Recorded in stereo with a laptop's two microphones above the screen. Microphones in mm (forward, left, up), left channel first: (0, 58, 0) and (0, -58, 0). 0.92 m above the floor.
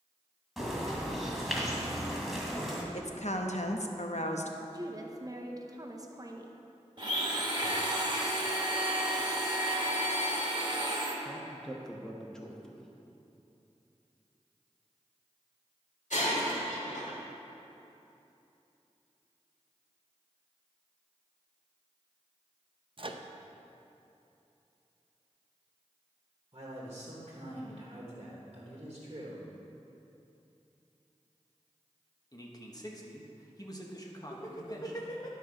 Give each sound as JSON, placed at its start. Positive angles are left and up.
{"t": 0.6, "sound": "a bird", "side_deg": 0, "distance_m": 2.0}
{"t": 2.9, "sound": "a woman speaking", "side_deg": 70, "distance_m": 0.8}
{"t": 4.7, "sound": "a woman speaking", "side_deg": -30, "distance_m": 0.8}
{"t": 7.0, "sound": "a blender", "side_deg": -40, "distance_m": 1.0}
{"t": 11.2, "sound": "a man speaking", "side_deg": 5, "distance_m": 1.1}
{"t": 16.1, "sound": "breaking glass", "side_deg": 80, "distance_m": 1.8}
{"t": 23.0, "sound": "a microwave", "side_deg": -45, "distance_m": 0.6}
{"t": 26.5, "sound": "a man speaking", "side_deg": -45, "distance_m": 1.3}
{"t": 32.3, "sound": "a man speaking", "side_deg": 30, "distance_m": 1.3}
{"t": 34.3, "sound": "laughter", "side_deg": 30, "distance_m": 0.6}